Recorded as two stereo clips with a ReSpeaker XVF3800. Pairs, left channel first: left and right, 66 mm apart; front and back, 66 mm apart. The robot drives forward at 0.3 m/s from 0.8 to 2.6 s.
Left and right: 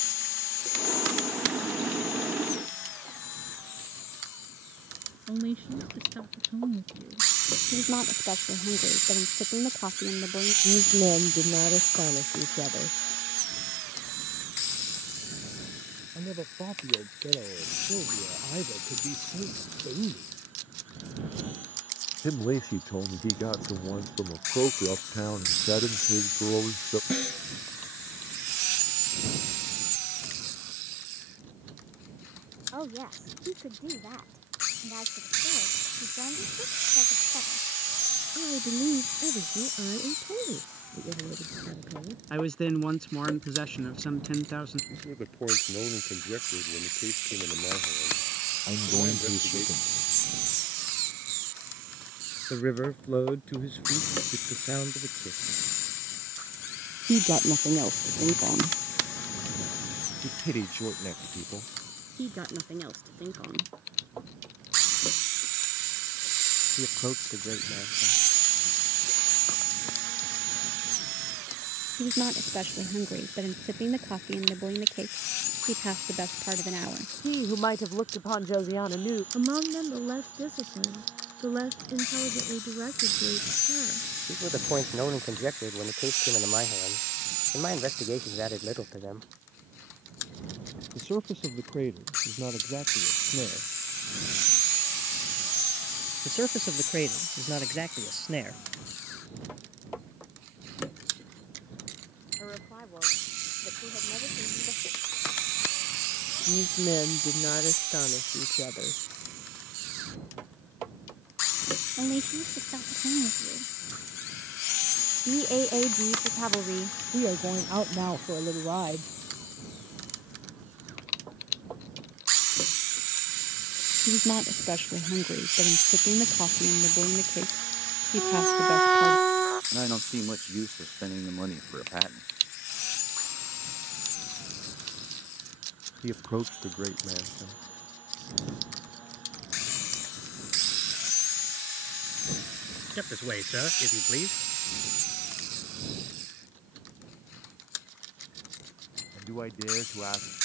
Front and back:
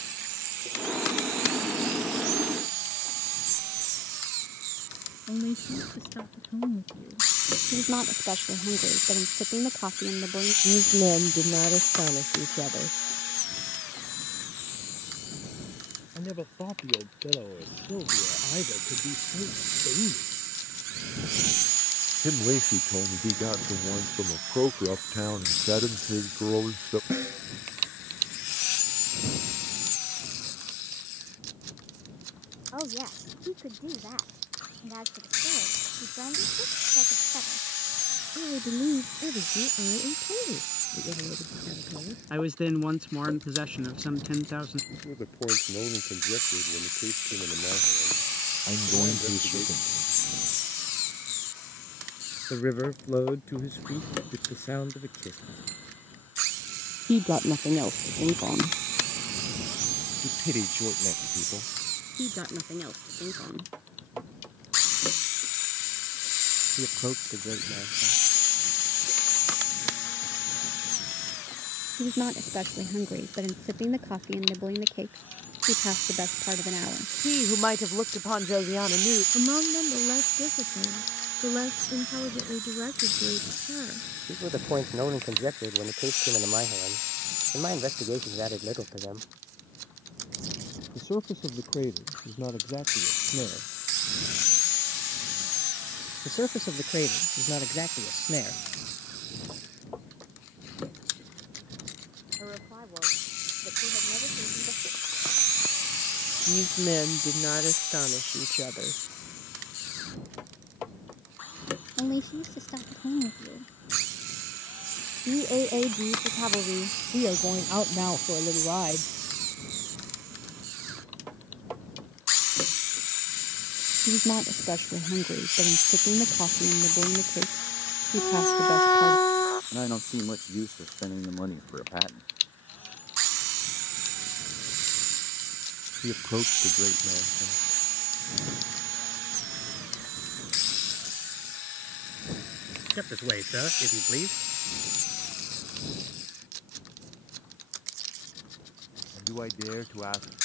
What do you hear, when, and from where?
5.3 s a woman speaking: 30° right
7.7 s a woman speaking: 105° left
10.6 s a woman speaking: 115° right
16.1 s a man speaking: 55° right
22.2 s a man speaking: 120° left
27.1 s a snare drum: 165° left
32.7 s a woman speaking: 135° right
38.4 s a woman speaking: 155° right
42.3 s a man speaking: 145° left
44.9 s a man speaking: straight ahead
48.7 s a man speaking: 55° right
52.5 s a man speaking: 35° left
57.1 s a woman speaking: 115° right
60.2 s a man speaking: 130° left
62.2 s a woman speaking: 125° right
66.8 s a man speaking: 175° right
72.0 s a woman speaking: 145° right
77.2 s a woman speaking: 80° left
79.3 s a woman speaking: 130° right
84.3 s a man speaking: 170° right
91.0 s a man speaking: straight ahead
96.2 s a man speaking: 5° right
102.4 s a woman speaking: 155° left
106.5 s a woman speaking: 75° left
112.0 s a woman speaking: 15° right
115.3 s a woman speaking: 175° right
117.1 s a woman speaking: 105° right
124.1 s a woman speaking: 25° left
128.2 s a trumpet: 5° left
129.7 s a man speaking: 5° left
136.0 s a man speaking: 145° right
142.9 s a man speaking: 165° right
149.1 s a man speaking: 40° left